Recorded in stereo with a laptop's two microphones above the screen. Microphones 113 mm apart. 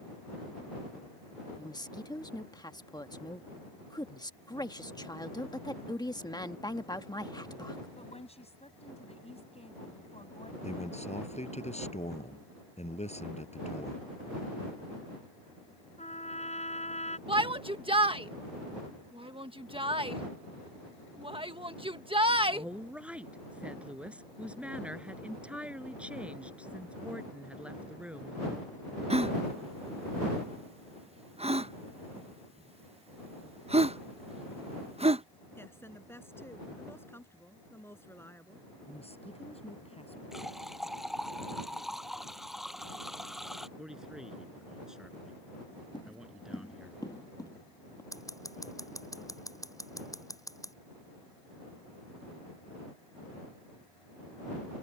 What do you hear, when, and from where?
1.6 s a woman speaking: 35° left (ahead or behind)
8.0 s a woman speaking: 60° left (ahead or behind)
10.6 s a man speaking: 65° left (ahead or behind)
16.0 s a trumpet: 70° left (ahead or behind)
17.3 s a shout: 50° right (ahead or behind)
22.5 s a woman speaking: 10° right (ahead or behind)
29.1 s a gasp: 60° right (ahead or behind)
35.6 s a woman speaking: 20° left (ahead or behind)
38.9 s a woman speaking: 55° left (ahead or behind)
40.3 s a running tap: centre (ahead or behind)
43.8 s a man speaking: 5° right (ahead or behind)
45.9 s footsteps: 45° left (ahead or behind); by 48.0 s 25° left (ahead or behind)
48.1 s scissors: 30° left (ahead or behind)